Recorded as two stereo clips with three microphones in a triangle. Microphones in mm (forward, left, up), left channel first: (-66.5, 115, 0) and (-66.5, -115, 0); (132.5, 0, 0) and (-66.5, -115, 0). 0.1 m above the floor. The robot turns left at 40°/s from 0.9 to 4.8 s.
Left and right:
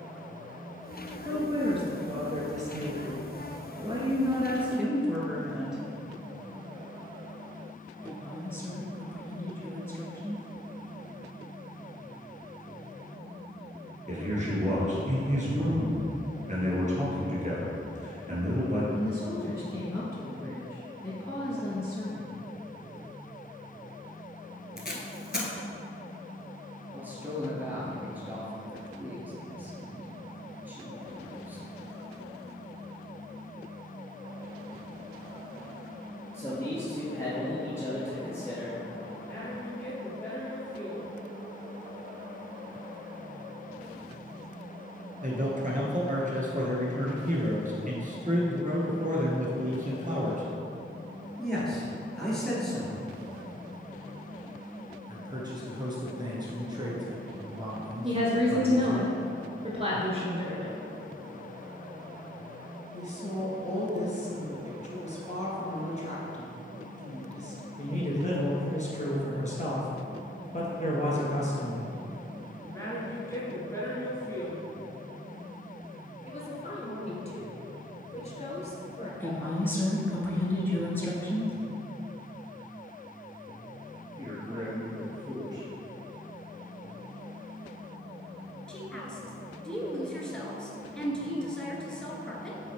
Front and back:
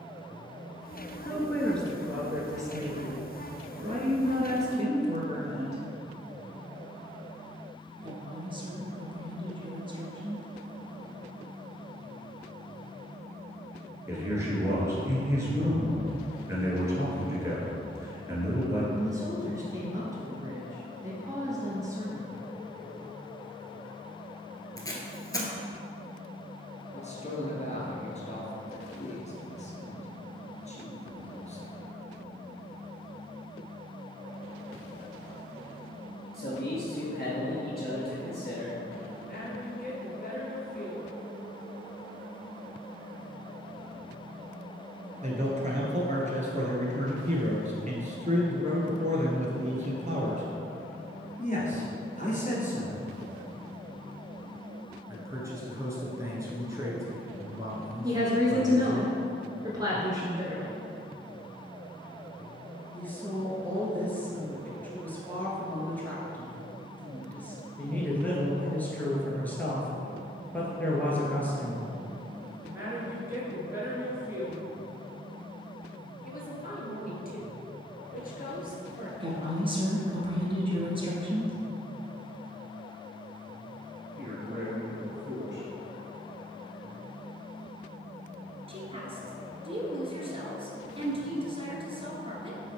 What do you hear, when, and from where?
1.2 s a woman speaking: 35° right, 1.3 m; by 5.8 s 175° right, 1.3 m
8.0 s a woman speaking: 165° left, 1.3 m
14.1 s a man speaking: 80° right, 2.0 m
18.9 s a woman speaking: 155° left, 1.1 m
24.8 s tape being pulled: 95° left, 0.9 m
26.9 s a man speaking: 10° right, 1.6 m
36.3 s a man speaking: 15° left, 1.6 m
39.2 s a woman speaking: 10° left, 1.9 m
45.2 s a man speaking: 115° right, 1.4 m
51.4 s a man speaking: 5° left, 1.9 m
55.1 s a man speaking: 105° right, 1.1 m
58.0 s a woman speaking: 100° right, 1.1 m
62.9 s a woman speaking: 105° left, 1.5 m
67.8 s a man speaking: 105° left, 1.3 m
72.6 s a woman speaking: 150° left, 1.6 m
76.2 s a woman speaking: 50° left, 1.4 m
79.2 s a woman speaking: 165° left, 1.3 m
84.2 s a man speaking: 160° right, 1.9 m
88.7 s a woman speaking: 175° left, 1.2 m